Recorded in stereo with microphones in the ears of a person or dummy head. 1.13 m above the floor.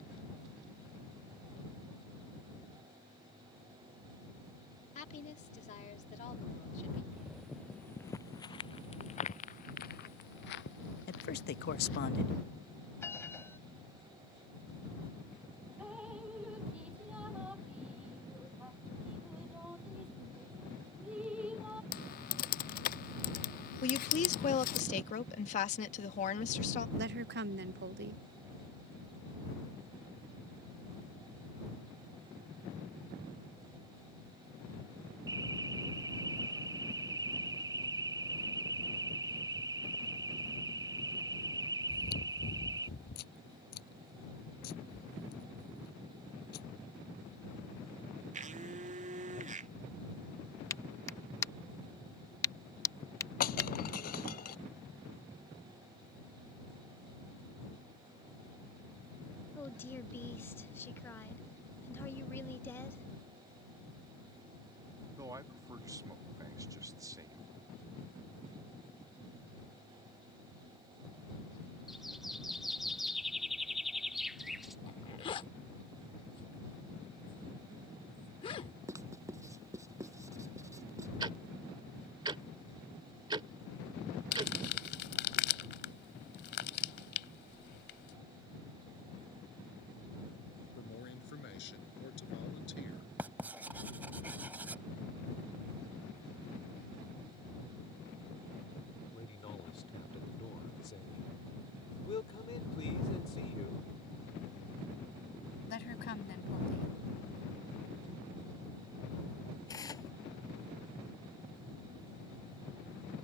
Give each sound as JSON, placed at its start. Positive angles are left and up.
{"t": 5.0, "sound": "a woman speaking", "side_deg": 40}
{"t": 7.1, "sound": "footsteps", "side_deg": -5}
{"t": 11.1, "sound": "a man speaking", "side_deg": 50}
{"t": 13.0, "sound": "a bell", "side_deg": 10}
{"t": 15.8, "sound": "dripping", "side_deg": -5}
{"t": 21.9, "sound": "typing on a keyboard", "side_deg": 55}
{"t": 23.8, "sound": "a woman speaking", "side_deg": 40}
{"t": 27.0, "sound": "a woman speaking", "side_deg": -55}
{"t": 35.3, "sound": "an alarm", "side_deg": -20}
{"t": 41.9, "sound": "chewing", "side_deg": 45}
{"t": 48.3, "sound": "a blender", "side_deg": -40}
{"t": 50.7, "sound": "a clap", "side_deg": 15}
{"t": 53.4, "sound": "breaking glass", "side_deg": 40}
{"t": 59.5, "sound": "a woman speaking", "side_deg": 10}
{"t": 65.2, "sound": "a man speaking", "side_deg": -15}
{"t": 71.9, "sound": "a bird", "side_deg": 5}
{"t": 74.9, "sound": "a zipper", "side_deg": 35}
{"t": 78.9, "sound": "writing", "side_deg": -20}
{"t": 81.2, "sound": "ticking", "side_deg": -15}
{"t": 84.3, "sound": "crumpling", "side_deg": 65}
{"t": 90.8, "sound": "a man speaking", "side_deg": 55}
{"t": 93.2, "sound": "writing", "side_deg": -5}
{"t": 99.1, "sound": "a man speaking", "side_deg": 30}
{"t": 105.7, "sound": "a woman speaking", "side_deg": 50}
{"t": 109.7, "sound": "tearing paper", "side_deg": 15}